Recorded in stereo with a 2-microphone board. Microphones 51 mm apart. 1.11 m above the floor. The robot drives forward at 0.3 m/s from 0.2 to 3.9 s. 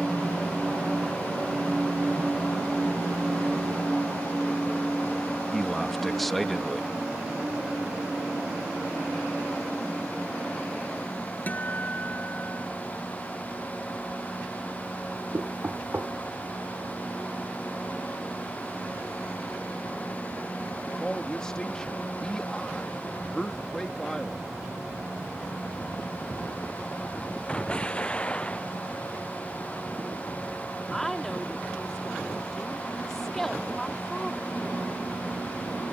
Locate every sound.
5.5 s a man speaking: centre (ahead or behind)
11.5 s a guitar: 35° left (ahead or behind)
15.3 s knocking: 45° right (ahead or behind)
20.9 s a man speaking: 15° left (ahead or behind)
27.5 s an explosion: 20° left (ahead or behind)
30.9 s a woman speaking: 10° left (ahead or behind)